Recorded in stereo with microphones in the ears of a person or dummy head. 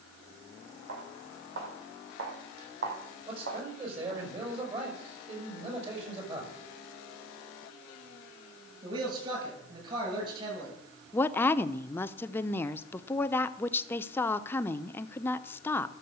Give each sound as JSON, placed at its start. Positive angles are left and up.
{"t": 0.9, "sound": "footsteps", "side_deg": -55, "distance_m": 3.0}
{"t": 3.3, "sound": "a man speaking", "side_deg": -35, "distance_m": 6.0}
{"t": 8.8, "sound": "a man speaking", "side_deg": -30, "distance_m": 8.0}
{"t": 11.1, "sound": "a woman speaking", "side_deg": 15, "distance_m": 0.5}